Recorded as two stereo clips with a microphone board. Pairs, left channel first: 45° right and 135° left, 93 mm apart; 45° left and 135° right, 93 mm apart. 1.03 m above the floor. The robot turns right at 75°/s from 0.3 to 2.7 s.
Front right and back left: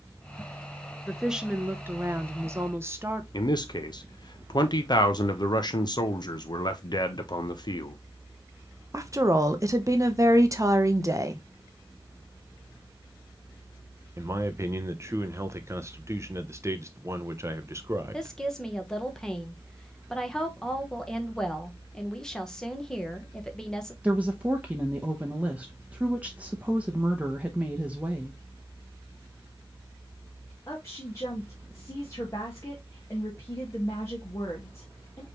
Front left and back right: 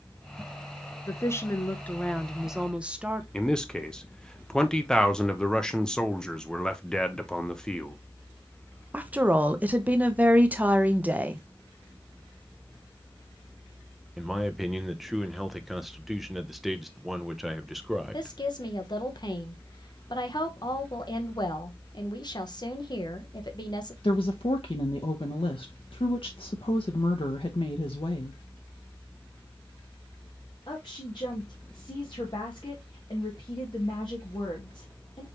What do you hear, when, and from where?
1.1 s a woman speaking: 40° left, 0.7 m; by 3.2 s 160° left, 0.7 m
3.3 s a man speaking: 35° right, 0.8 m
8.9 s a woman speaking: 160° left, 0.8 m
14.2 s a man speaking: 140° left, 0.6 m
18.1 s a woman speaking: 35° left, 1.0 m
24.0 s a woman speaking: 60° left, 0.8 m
30.7 s a woman speaking: 15° left, 1.4 m